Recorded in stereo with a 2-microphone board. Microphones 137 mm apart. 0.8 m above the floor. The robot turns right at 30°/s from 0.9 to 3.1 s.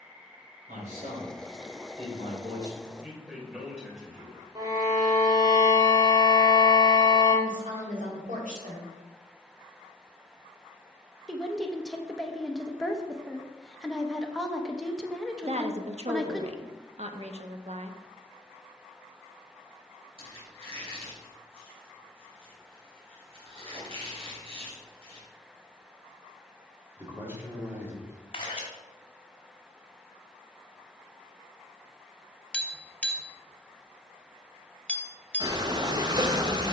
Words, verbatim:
My son, did my voice. He paid no attention to her. His mom is on the porch, so. She wouldn't even take the baby into the birth with her, and I've had all I could do to manage with that. That is a betrothal ring, Aunt Rachel replied. The question arises.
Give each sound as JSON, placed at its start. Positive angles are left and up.
{"t": 0.7, "sound": "a man speaking", "azimuth_deg": -85, "distance_m": 3.0}
{"t": 2.9, "sound": "a man speaking", "side_deg": -15, "distance_m": 3.0}
{"t": 4.5, "sound": "a violin", "side_deg": -30, "distance_m": 1.1}
{"t": 7.5, "sound": "a woman speaking", "side_deg": -70, "distance_m": 2.0}
{"t": 11.3, "sound": "a woman speaking", "side_deg": 5, "distance_m": 0.6}
{"t": 15.4, "sound": "a woman speaking", "side_deg": -50, "distance_m": 0.6}
{"t": 20.2, "sound": "a squeak", "side_deg": -45, "distance_m": 3.0}
{"t": 27.0, "sound": "a man speaking", "side_deg": -15, "distance_m": 2.5}
{"t": 28.3, "sound": "a camera shutter", "side_deg": 40, "distance_m": 2.5}
{"t": 32.5, "sound": "tapping", "side_deg": 10, "distance_m": 0.6}
{"t": 35.4, "sound": "breathing", "side_deg": -30, "distance_m": 0.7}